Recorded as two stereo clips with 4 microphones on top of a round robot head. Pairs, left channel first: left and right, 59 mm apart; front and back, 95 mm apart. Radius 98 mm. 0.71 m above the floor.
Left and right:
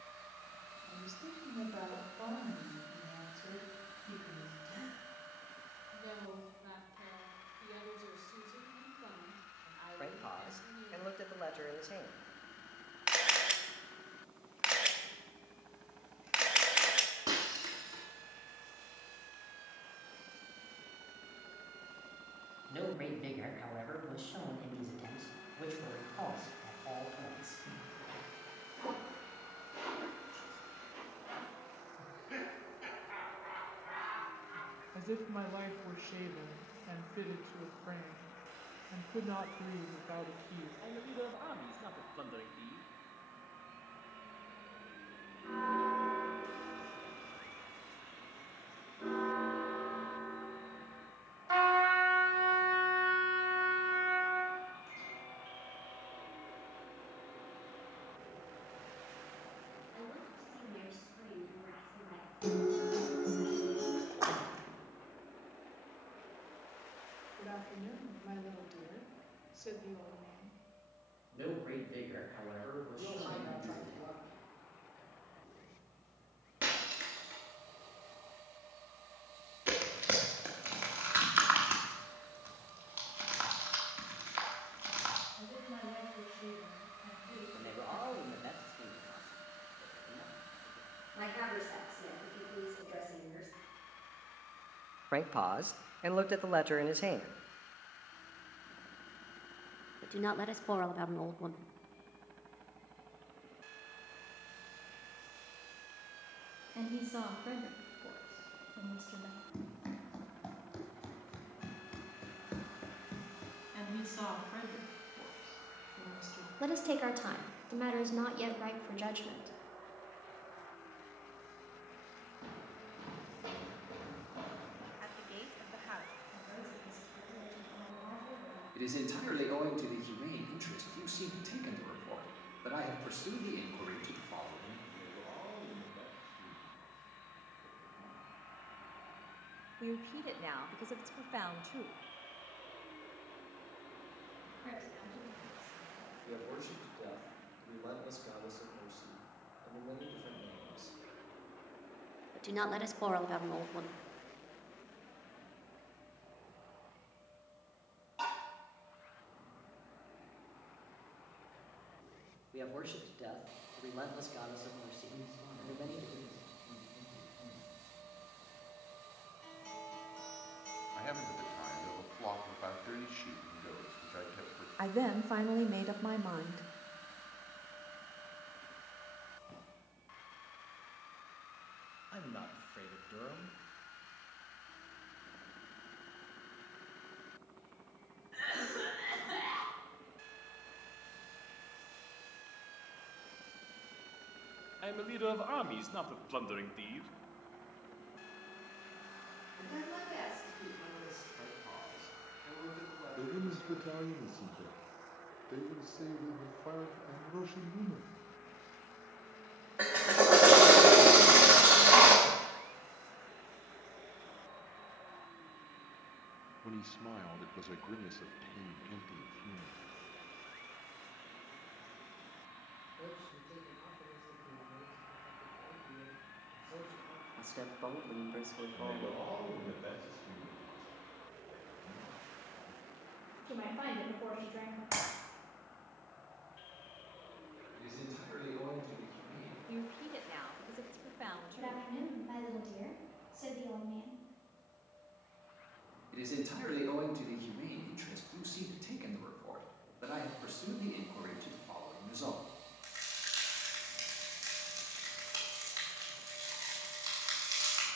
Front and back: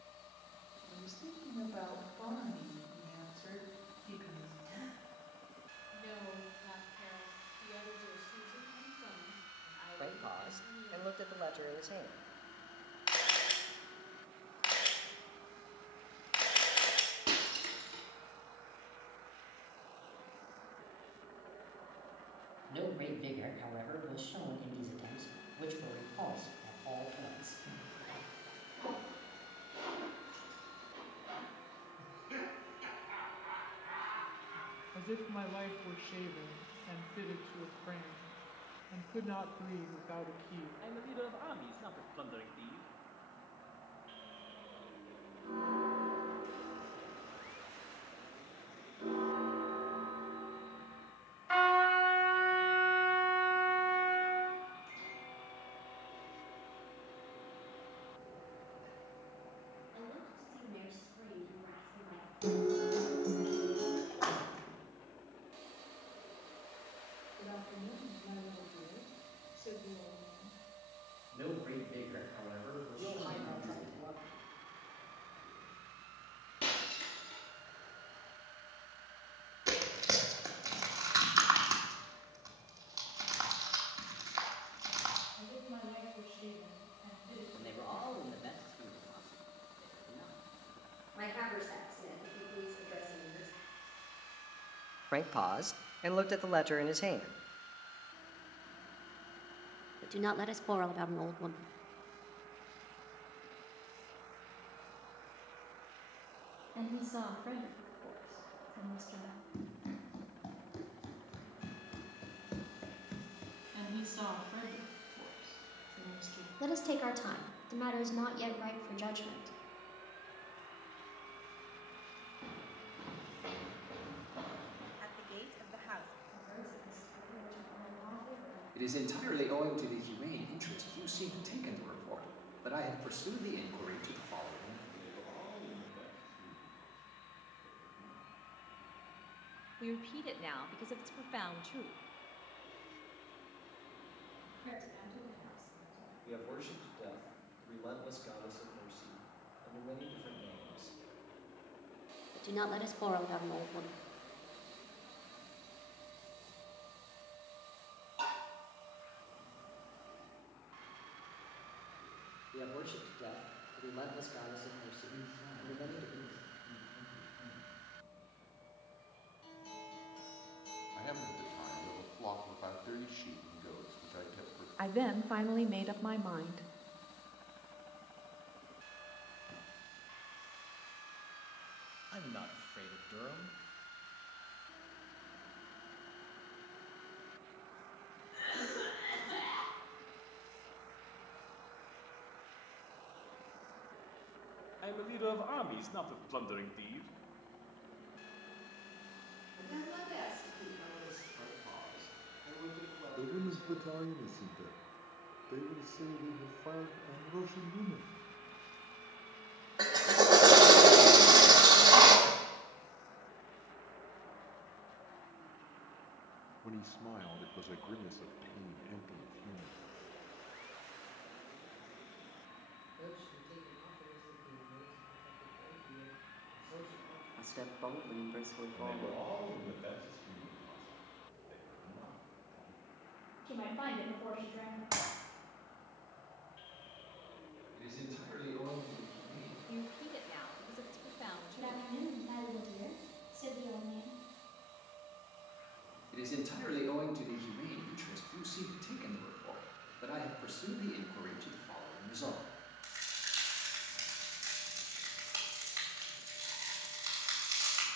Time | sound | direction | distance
0.9 | a woman speaking | 50° right | 2 m
4.6 | a gasp | 110° right | 3 m
5.9 | a woman speaking | 65° right | 2.5 m
10.0 | a man speaking | 165° left | 0.9 m
13.1 | a camera shutter | 20° right | 1.5 m
17.3 | breaking glass | 135° right | 1.0 m
22.7 | a man speaking | 170° right | 2 m
27.6 | a zipper | 130° right | 7 m
32.0 | laughter | 160° right | 6 m
34.9 | a woman speaking | 65° right | 0.9 m
40.8 | a man speaking | 115° right | 0.8 m
45.4 | a bell | 175° left | 1.9 m
51.5 | a trumpet | 80° right | 3 m
54.9 | a microwave | 115° right | 5.5 m
59.9 | a woman speaking | 150° right | 4 m
62.4 | a guitar | 160° right | 4.5 m
64.1 | a splash | 55° right | 2 m
67.4 | a woman speaking | 5° right | 1.9 m
71.3 | a man speaking | 115° right | 4 m
73.0 | a man speaking | 110° right | 3 m
76.6 | breaking glass | 30° right | 2.5 m
79.7 | tearing paper | 135° right | 1.8 m
85.4 | a woman speaking | 155° right | 6.5 m
87.5 | a man speaking | 45° right | 1.9 m
91.1 | a woman speaking | 75° right | 5 m
95.1 | a man speaking | 95° right | 0.5 m
100.0 | a woman speaking | 80° left | 0.5 m
106.8 | a woman speaking | 130° right | 1.0 m
109.5 | running footsteps | 15° left | 3 m
113.7 | a woman speaking | straight behind | 1.6 m
116.6 | a woman speaking | 35° right | 1.6 m
122.4 | footsteps | 95° right | 3 m
125.0 | a woman speaking | 125° right | 1.2 m
126.3 | a woman speaking | 50° right | 6 m
128.8 | a man speaking | 120° right | 2.0 m
134.9 | a man speaking | 60° right | 1.8 m
139.8 | a woman speaking | 75° right | 0.8 m
144.4 | a woman speaking | 165° right | 5.5 m
146.2 | a man speaking | 70° right | 2.5 m
152.3 | a woman speaking | 5° left | 1.0 m
158.2 | tapping | 170° right | 5.5 m
162.5 | a man speaking | 25° right | 2 m
165.1 | a man speaking | 50° right | 2.5 m
169.4 | a guitar | 10° left | 3.5 m
170.9 | a man speaking | 25° left | 1.5 m
174.8 | a woman speaking | 105° right | 0.8 m
179.5 | a splash | 160° right | 3 m
182.1 | a man speaking | 95° left | 0.9 m
188.3 | a cough | 20° right | 4.5 m
194.8 | a man speaking | 15° right | 1.0 m
199.6 | a woman speaking | 140° right | 4 m
201.4 | a man speaking | 170° right | 2.5 m
203.2 | a man speaking | 145° right | 0.9 m
209.8 | a drill | 145° right | 1.6 m
216.6 | a man speaking | 30° left | 0.7 m
223.0 | a man speaking | 155° right | 2.5 m
227.4 | a man speaking | 120° right | 1.1 m
228.7 | a man speaking | 110° right | 3.5 m
233.4 | a woman speaking | 40° right | 2 m
234.9 | a clap | 130° right | 2.5 m
237.8 | a man speaking | 100° right | 7 m
239.7 | a woman speaking | 35° right | 1.3 m
241.6 | a woman speaking | 165° right | 4.5 m
246.1 | a man speaking | 50° right | 2 m
252.8 | a crack | 120° right | 3 m